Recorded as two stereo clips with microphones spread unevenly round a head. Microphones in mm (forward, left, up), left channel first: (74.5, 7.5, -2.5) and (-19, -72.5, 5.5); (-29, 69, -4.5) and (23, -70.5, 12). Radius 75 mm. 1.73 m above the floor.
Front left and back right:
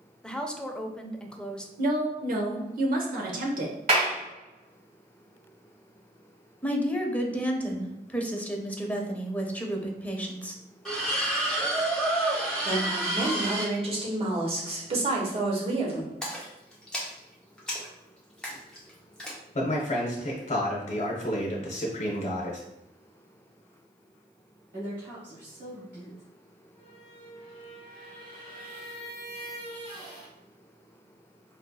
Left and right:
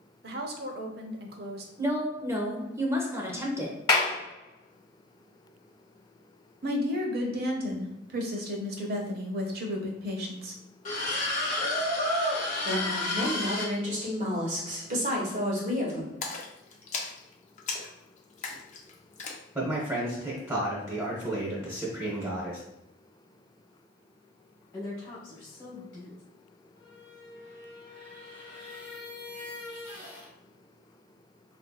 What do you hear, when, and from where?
0.2 s a woman speaking: 45° right, 0.5 m
1.8 s a woman speaking: 140° right, 0.8 m
3.9 s a clap: 175° left, 1.7 m
6.6 s a woman speaking: 40° right, 0.7 m
10.8 s a splash: 130° left, 1.2 m
12.7 s a woman speaking: 105° right, 1.1 m
16.2 s a splash: 125° left, 0.6 m
19.6 s a man speaking: 5° left, 0.7 m
24.7 s a woman speaking: 175° left, 1.1 m
26.8 s a squeak: 110° right, 2.0 m